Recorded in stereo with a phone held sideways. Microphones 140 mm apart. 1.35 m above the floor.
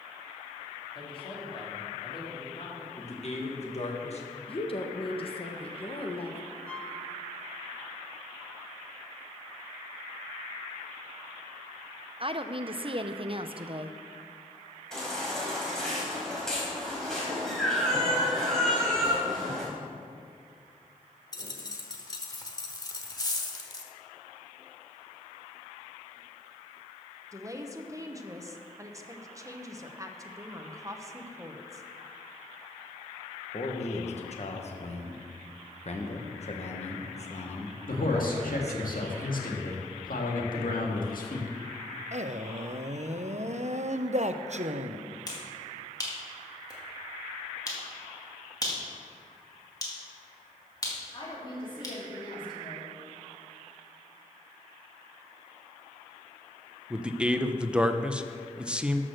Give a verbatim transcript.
You don't mean to say that you're in love. I don't mean to see anything else today. Delays are dangerous. Unexpected changes are apt to bring on coughs and colds. Four ears to Charles Wayne. Render, Trevelyan, Slam. The horse checks himself instantly, plowing up the ground with his feet. And action! I don't mean to see anything else today. With the aid of the darkness, it seemed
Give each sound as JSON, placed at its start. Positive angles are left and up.
{"t": 0.9, "sound": "a man speaking", "side_deg": 40, "distance_m": 2.5}
{"t": 3.0, "sound": "a man speaking", "side_deg": 50, "distance_m": 2.0}
{"t": 4.5, "sound": "a woman speaking", "side_deg": 40, "distance_m": 1.2}
{"t": 6.7, "sound": "a violin", "side_deg": 10, "distance_m": 1.2}
{"t": 12.2, "sound": "a woman speaking", "side_deg": -40, "distance_m": 0.5}
{"t": 14.9, "sound": "a baby crying", "side_deg": 5, "distance_m": 3.5}
{"t": 21.3, "sound": "a dropped coin", "side_deg": 25, "distance_m": 1.1}
{"t": 27.3, "sound": "a woman speaking", "side_deg": -25, "distance_m": 1.0}
{"t": 33.5, "sound": "a man speaking", "side_deg": 50, "distance_m": 1.4}
{"t": 37.9, "sound": "a man speaking", "side_deg": 85, "distance_m": 1.9}
{"t": 42.1, "sound": "a man speaking", "side_deg": -55, "distance_m": 0.6}
{"t": 45.3, "sound": "a finger snap", "side_deg": 25, "distance_m": 2.0}
{"t": 51.1, "sound": "a woman speaking", "side_deg": 35, "distance_m": 3.5}
{"t": 56.9, "sound": "a man speaking", "side_deg": -5, "distance_m": 0.6}